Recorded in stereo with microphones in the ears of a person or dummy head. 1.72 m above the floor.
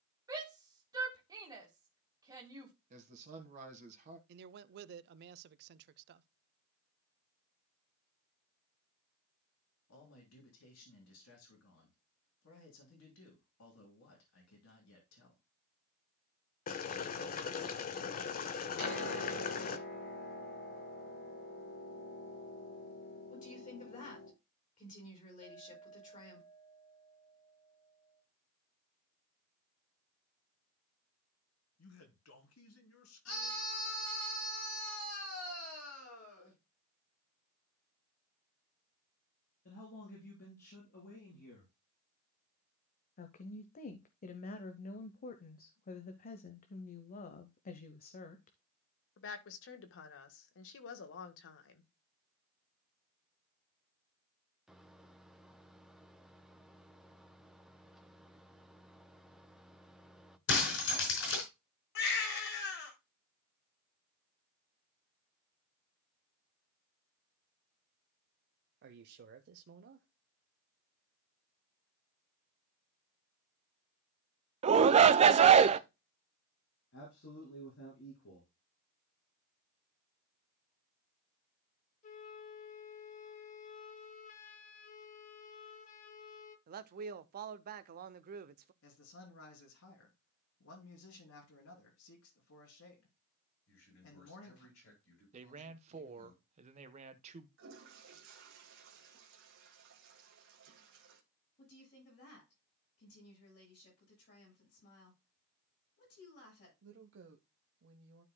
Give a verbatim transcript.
Mister Penis, can you... As the sun rises high... And there went with it a mass of eccentric stuff. All my dubitation and distress were gone, for I had something to do, although what I could not yet tell. What do you think of that? Continued her ladyship with a triumph. You had donkeys in your school? Oh! And how long have you been shut away in here? How can you think it a matter of no importance whether the peasant whom you love, as you assert... Her back was turned upon us, and she was a long time. Are you sure of this, Mona? Absolutely without equal. The left wheel followed back along the groove. Its As the sun rises higher, one musician after another seeks the forest shade. You should endorse the morning... every check you do. They ran four, and then they ran two. What do you think of that? Continued her ladyship with a triumphant smile. What do you laugh at, little goat, when your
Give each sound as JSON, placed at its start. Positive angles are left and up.
{"t": 0.3, "sound": "a shout", "side_deg": -20, "distance_m": 1.8}
{"t": 2.9, "sound": "a man speaking", "side_deg": -40, "distance_m": 1.9}
{"t": 4.3, "sound": "a man speaking", "side_deg": -60, "distance_m": 0.6}
{"t": 9.9, "sound": "a man speaking", "side_deg": 80, "distance_m": 3.5}
{"t": 16.7, "sound": "boiling", "side_deg": 45, "distance_m": 0.7}
{"t": 18.8, "sound": "a piano", "side_deg": 70, "distance_m": 4.0}
{"t": 23.3, "sound": "a woman speaking", "side_deg": 40, "distance_m": 4.5}
{"t": 25.4, "sound": "a clink", "side_deg": 40, "distance_m": 6.0}
{"t": 31.8, "sound": "a man speaking", "side_deg": 80, "distance_m": 2.5}
{"t": 33.2, "sound": "a scream", "side_deg": 85, "distance_m": 4.5}
{"t": 39.6, "sound": "a man speaking", "side_deg": 50, "distance_m": 4.0}
{"t": 43.2, "sound": "a woman speaking", "side_deg": 45, "distance_m": 0.8}
{"t": 49.2, "sound": "a woman speaking", "side_deg": 70, "distance_m": 1.3}
{"t": 54.7, "sound": "a microwave", "side_deg": 0, "distance_m": 0.6}
{"t": 60.5, "sound": "breaking glass", "side_deg": 70, "distance_m": 4.0}
{"t": 62.0, "sound": "a baby crying", "side_deg": 65, "distance_m": 2.5}
{"t": 68.8, "sound": "a man speaking", "side_deg": -60, "distance_m": 0.7}
{"t": 74.6, "sound": "a shout", "side_deg": -30, "distance_m": 0.6}
{"t": 76.9, "sound": "a man speaking", "side_deg": 70, "distance_m": 3.0}
{"t": 82.0, "sound": "a flute", "side_deg": 45, "distance_m": 1.1}
{"t": 86.7, "sound": "a man speaking", "side_deg": -50, "distance_m": 0.7}
{"t": 88.8, "sound": "a man speaking", "side_deg": 80, "distance_m": 3.0}
{"t": 93.7, "sound": "a man speaking", "side_deg": 70, "distance_m": 6.5}
{"t": 95.3, "sound": "a man speaking", "side_deg": -35, "distance_m": 1.0}
{"t": 97.6, "sound": "a toilet flushing", "side_deg": -65, "distance_m": 1.7}
{"t": 101.6, "sound": "a woman speaking", "side_deg": 60, "distance_m": 7.5}
{"t": 106.8, "sound": "a woman speaking", "side_deg": -65, "distance_m": 0.9}